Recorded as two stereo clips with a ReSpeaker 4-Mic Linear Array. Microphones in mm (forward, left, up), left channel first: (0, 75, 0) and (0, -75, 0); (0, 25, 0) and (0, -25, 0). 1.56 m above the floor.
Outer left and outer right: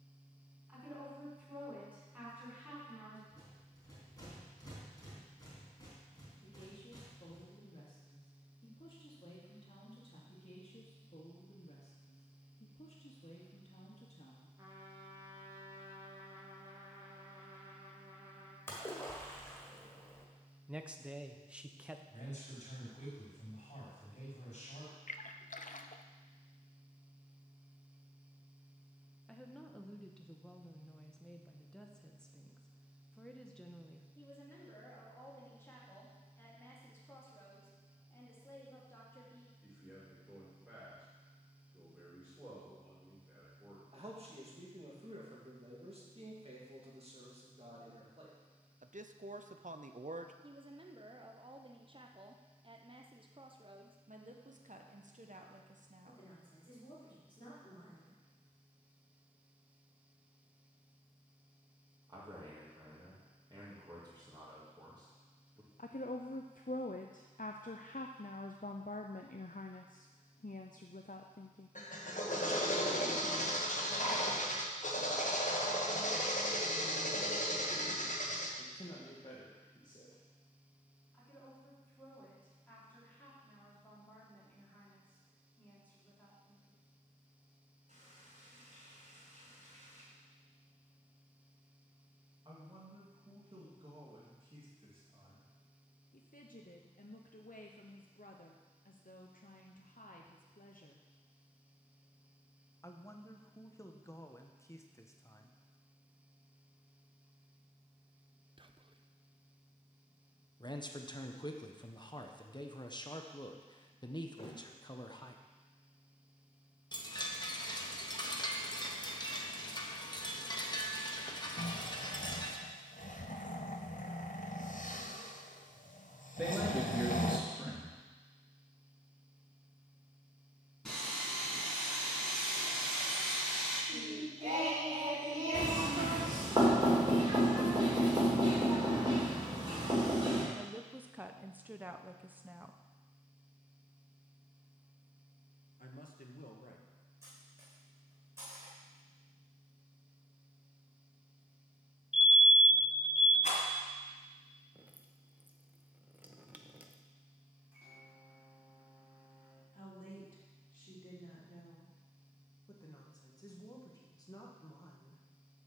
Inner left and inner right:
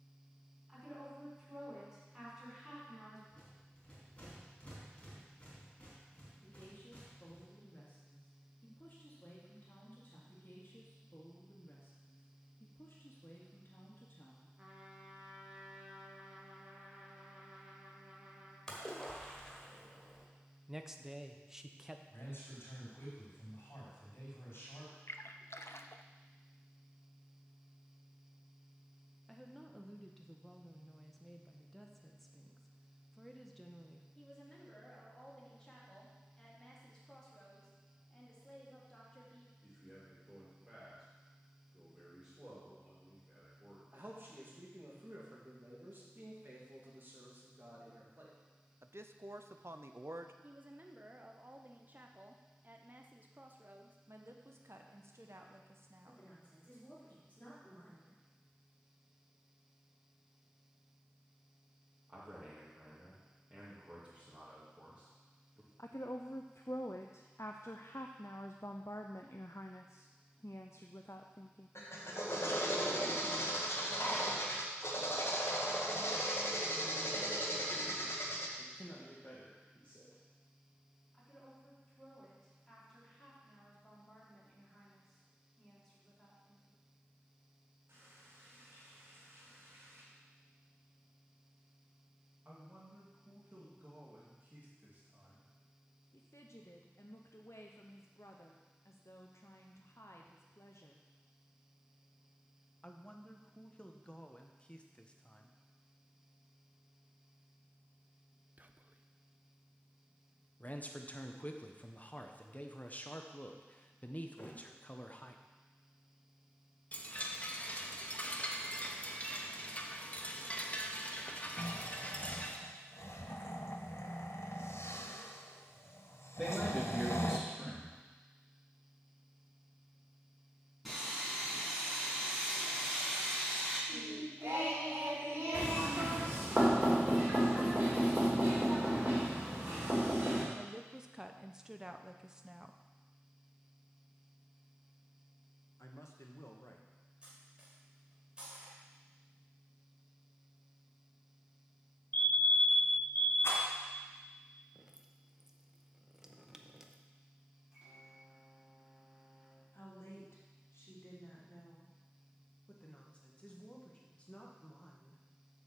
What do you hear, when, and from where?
0.7 s a woman speaking: 10° right (ahead or behind), 5.5 m
3.3 s a rattle: 25° left (ahead or behind), 4 m
6.4 s a woman speaking: 40° left (ahead or behind), 3.5 m
10.3 s a woman speaking: 50° left (ahead or behind), 1.7 m
14.6 s a trumpet: 20° right (ahead or behind), 1.6 m
18.7 s a splash: 15° left (ahead or behind), 1.9 m
20.7 s a man speaking: 10° right (ahead or behind), 0.8 m
22.1 s a man speaking: 55° left (ahead or behind), 4.5 m
25.1 s a splash: 65° left (ahead or behind), 0.5 m
29.3 s a woman speaking: 5° left (ahead or behind), 0.9 m
34.1 s a woman speaking: 15° left (ahead or behind), 2.5 m
39.6 s a man speaking: 5° right (ahead or behind), 4.5 m
43.9 s a man speaking: 45° right (ahead or behind), 2.5 m
48.8 s a man speaking: 65° right (ahead or behind), 0.6 m
50.4 s a woman speaking: 40° right (ahead or behind), 0.7 m
54.1 s a woman speaking: 65° right (ahead or behind), 1.0 m
56.1 s a woman speaking: 35° left (ahead or behind), 4 m
62.1 s a man speaking: 25° right (ahead or behind), 2.5 m
65.8 s a woman speaking: 70° left (ahead or behind), 0.5 m
71.8 s a drill: 65° left (ahead or behind), 1.4 m
78.6 s a man speaking: 30° left (ahead or behind), 1.9 m
81.1 s a woman speaking: 15° left (ahead or behind), 4 m
87.9 s a running tap: 60° right (ahead or behind), 4 m
92.5 s a man speaking: 35° right (ahead or behind), 2 m
96.1 s a woman speaking: 80° left, 0.8 m
102.8 s a man speaking: 20° left (ahead or behind), 1.0 m
108.6 s whispering: 35° right (ahead or behind), 0.5 m
110.6 s a man speaking: 30° left (ahead or behind), 0.9 m
114.4 s a thud: 40° left (ahead or behind), 1.7 m
116.9 s a chime: 30° left (ahead or behind), 0.9 m
121.6 s snoring: 65° left (ahead or behind), 0.7 m
126.4 s a man speaking: 10° right (ahead or behind), 1.6 m
130.8 s sawing: 5° left (ahead or behind), 4 m
133.9 s singing: 55° right (ahead or behind), 3 m
135.5 s knocking: 35° right (ahead or behind), 3.5 m
140.5 s a woman speaking: 15° right (ahead or behind), 0.5 m
145.8 s a man speaking: 80° left, 1.2 m
147.2 s cutlery clinking: 20° right (ahead or behind), 3.5 m
152.1 s a fire alarm: 40° left (ahead or behind), 1.1 m
153.4 s a rattle: 55° left (ahead or behind), 3 m
154.8 s dripping: 10° right (ahead or behind), 0.8 m
157.7 s a microwave: 15° right (ahead or behind), 4.5 m
159.7 s a woman speaking: 70° left (ahead or behind), 3 m
162.7 s a woman speaking: 25° left (ahead or behind), 1.6 m